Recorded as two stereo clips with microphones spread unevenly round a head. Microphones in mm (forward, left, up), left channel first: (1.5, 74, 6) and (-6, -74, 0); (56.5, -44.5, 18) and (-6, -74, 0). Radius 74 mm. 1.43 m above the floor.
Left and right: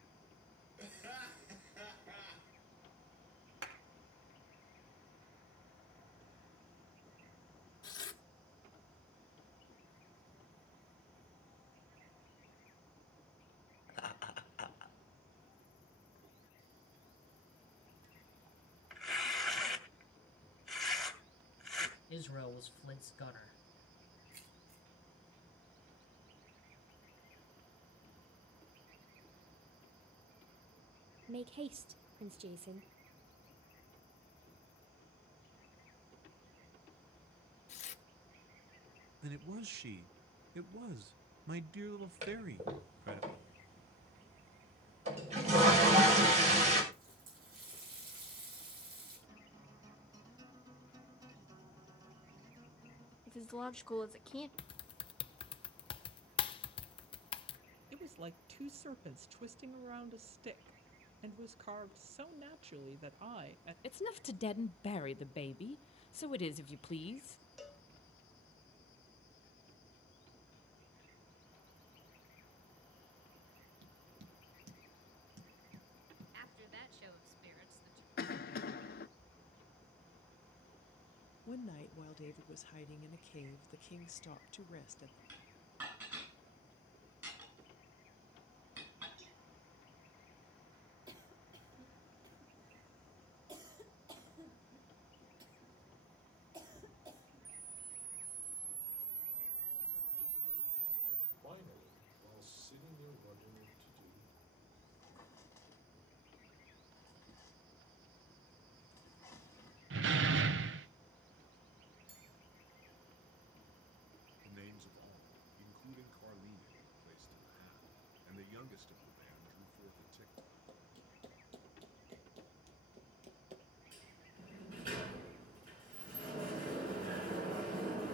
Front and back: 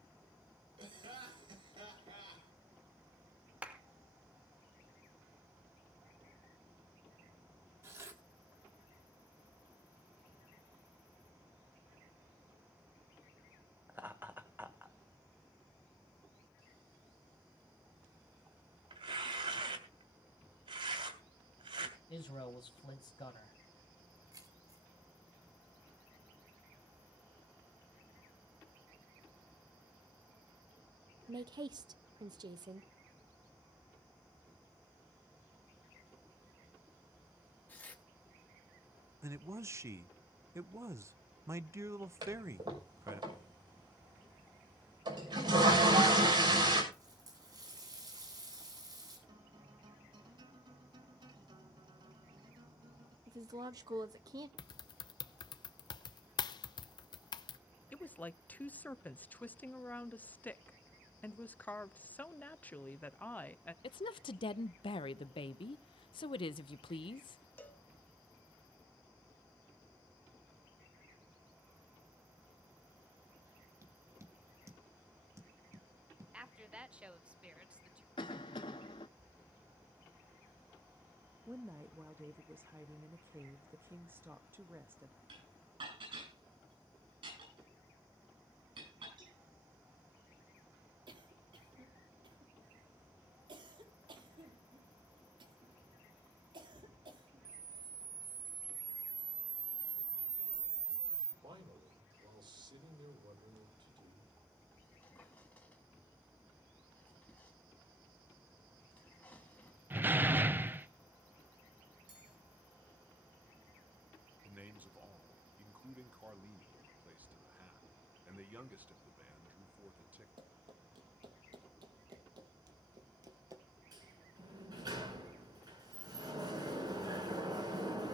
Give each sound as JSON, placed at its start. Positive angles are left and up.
{"t": 0.8, "sound": "laughter", "azimuth_deg": -170, "distance_m": 8.0}
{"t": 3.6, "sound": "a clap", "azimuth_deg": -80, "distance_m": 2.5}
{"t": 7.8, "sound": "tearing paper", "azimuth_deg": 135, "distance_m": 1.1}
{"t": 13.9, "sound": "laughter", "azimuth_deg": 125, "distance_m": 1.0}
{"t": 18.9, "sound": "tearing paper", "azimuth_deg": 175, "distance_m": 2.0}
{"t": 22.1, "sound": "a man speaking", "azimuth_deg": 85, "distance_m": 1.1}
{"t": 24.3, "sound": "keys jangling", "azimuth_deg": -120, "distance_m": 3.5}
{"t": 31.3, "sound": "a woman speaking", "azimuth_deg": -145, "distance_m": 0.5}
{"t": 37.7, "sound": "tearing paper", "azimuth_deg": 75, "distance_m": 1.0}
{"t": 39.2, "sound": "a man speaking", "azimuth_deg": -100, "distance_m": 0.7}
{"t": 42.2, "sound": "a toilet flushing", "azimuth_deg": -140, "distance_m": 6.5}
{"t": 46.9, "sound": "a running tap", "azimuth_deg": -125, "distance_m": 7.5}
{"t": 49.3, "sound": "a guitar", "azimuth_deg": -160, "distance_m": 1.6}
{"t": 53.3, "sound": "a woman speaking", "azimuth_deg": 175, "distance_m": 0.9}
{"t": 54.6, "sound": "typing on a keyboard", "azimuth_deg": 30, "distance_m": 0.7}
{"t": 57.9, "sound": "a woman speaking", "azimuth_deg": -50, "distance_m": 0.6}
{"t": 63.8, "sound": "a woman speaking", "azimuth_deg": 30, "distance_m": 0.6}
{"t": 67.6, "sound": "a cowbell", "azimuth_deg": 0, "distance_m": 0.9}
{"t": 73.8, "sound": "tapping", "azimuth_deg": -105, "distance_m": 2.0}
{"t": 76.3, "sound": "a woman speaking", "azimuth_deg": -85, "distance_m": 1.1}
{"t": 78.2, "sound": "a cough", "azimuth_deg": 60, "distance_m": 0.6}
{"t": 81.5, "sound": "a woman speaking", "azimuth_deg": 130, "distance_m": 0.6}
{"t": 85.3, "sound": "dishes clattering", "azimuth_deg": -170, "distance_m": 9.0}
{"t": 89.2, "sound": "a cowbell", "azimuth_deg": -140, "distance_m": 7.5}
{"t": 91.1, "sound": "a cough", "azimuth_deg": -155, "distance_m": 3.5}
{"t": 97.5, "sound": "a camera shutter", "azimuth_deg": -155, "distance_m": 0.6}
{"t": 101.4, "sound": "a man speaking", "azimuth_deg": -145, "distance_m": 3.5}
{"t": 104.7, "sound": "a squeak", "azimuth_deg": 35, "distance_m": 1.5}
{"t": 109.9, "sound": "a door slam", "azimuth_deg": -90, "distance_m": 0.6}
{"t": 112.1, "sound": "a chime", "azimuth_deg": -150, "distance_m": 7.5}
{"t": 114.4, "sound": "a man speaking", "azimuth_deg": -90, "distance_m": 1.3}
{"t": 120.4, "sound": "running footsteps", "azimuth_deg": -150, "distance_m": 3.5}
{"t": 123.9, "sound": "a sliding door", "azimuth_deg": -130, "distance_m": 8.5}